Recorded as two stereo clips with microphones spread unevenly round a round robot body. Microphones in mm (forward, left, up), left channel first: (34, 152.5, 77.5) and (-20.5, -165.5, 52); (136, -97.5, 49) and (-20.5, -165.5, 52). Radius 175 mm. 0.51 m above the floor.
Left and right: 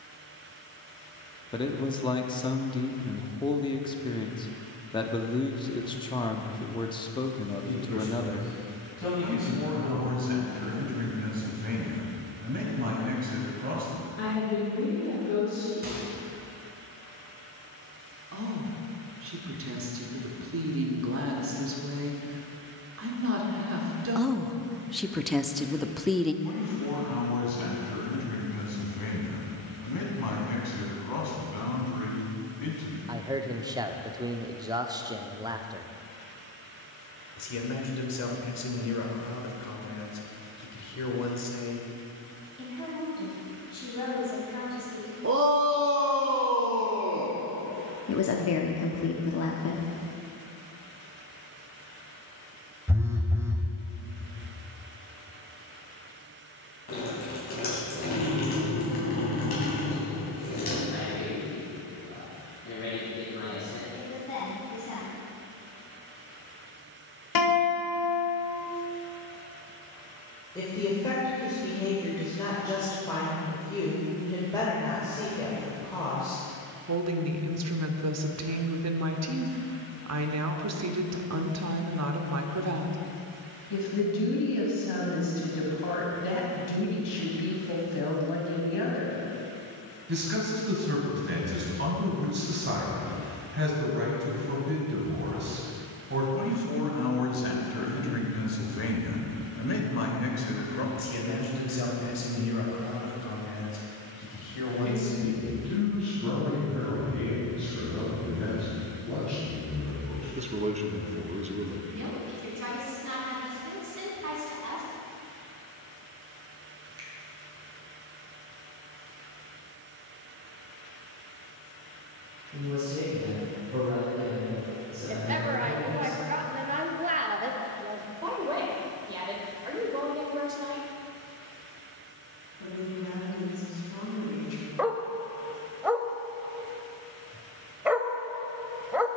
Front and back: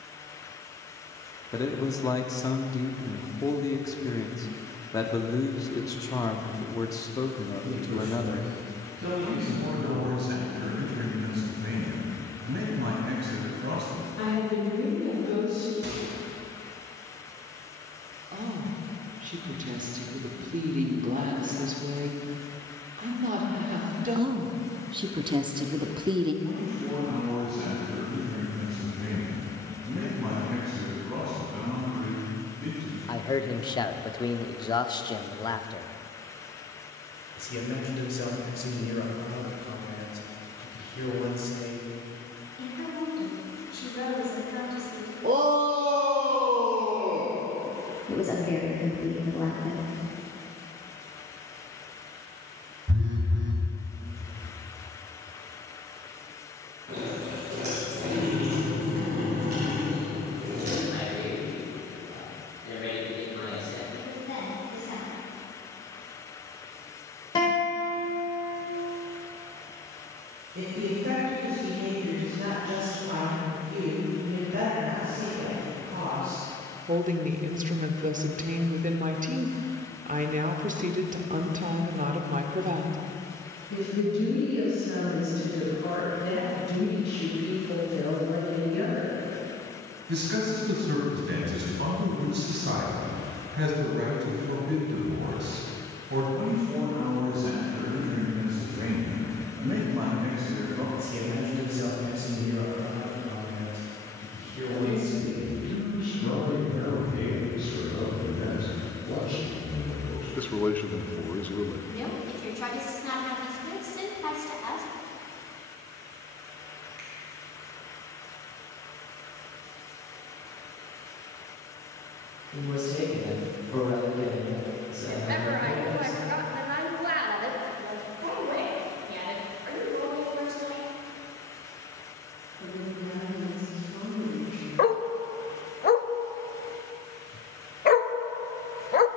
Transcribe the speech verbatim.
But it was like some deep and holy experience that would lose its charm if it were spoken of to another. I have been dreaming of Goat City. Oh, she protested with a pleading glance this way. I'm not half done. Oh, she protested with a pleading. I heard him shout between exhaustion and laughter. As he imagined himself sitting near a crowd of comrades, he could hear one say, Oh! It was a very complete and laughing. If the effect of his behavior does not justify him with you, he had better not seek it for the cause. Holding the instrument thus obtained within my teeth, I now proceeded to untie the knot of my cravat. If the duty of some is to depart, that duty should be fulfilled like any other. Discusses the circumstances under which society has the right to forbid divorce, or As he imagined himself sitting near a crowd of comrades, he could hear one say, Dear spry Mary-Ann Scarabia Nancy, Washington, Maryland. This relation in four is a relationship. Nope, if your choice does not have these goods, then price to us. What's taking then? Or rather, getting what? If ever I knew I've forgotten it, I'm glad of it. Well, by the way, he added, are you going anywhere tonight? What do you have here, Missus Pony Rachel?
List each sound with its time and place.
1.5 s a man speaking: 15° left, 1.1 m
7.6 s a man speaking: 160° left, 4.5 m
9.2 s a man speaking: 165° right, 3 m
14.2 s a woman speaking: 20° left, 5 m
15.8 s a microwave: 160° right, 3 m
18.3 s a woman speaking: 130° right, 1.6 m
24.1 s a woman speaking: straight behind, 0.7 m
26.4 s a man speaking: 110° left, 3.5 m
33.1 s a man speaking: 30° right, 0.9 m
37.4 s a man speaking: 45° left, 2.5 m
42.6 s a woman speaking: 5° left, 3 m
45.2 s a shout: 140° right, 1.4 m
48.1 s a woman speaking: 90° left, 1.1 m
52.9 s a phone buzzing: 175° left, 0.5 m
56.9 s dripping: 145° left, 4.5 m
60.9 s a man speaking: 15° left, 5.5 m
63.9 s a woman speaking: 10° left, 3.5 m
67.3 s a guitar: 90° left, 2.5 m
70.5 s a woman speaking: 160° left, 2.5 m
76.9 s a woman speaking: 120° right, 1.3 m
83.7 s a woman speaking: 60° left, 4 m
90.1 s a man speaking: 160° right, 3 m
96.3 s a man speaking: 130° left, 2.5 m
101.0 s a man speaking: 85° left, 3 m
104.8 s a man speaking: 10° right, 4.5 m
110.4 s a man speaking: 50° right, 1.3 m
111.9 s a woman speaking: 45° right, 5.5 m
117.0 s a finger snap: 175° right, 3 m
122.5 s a man speaking: 30° right, 5.5 m
125.1 s a woman speaking: 160° right, 1.3 m
128.2 s a woman speaking: 175° right, 2.5 m
132.6 s a woman speaking: 95° left, 5 m
134.8 s a dog barking: 15° right, 0.8 m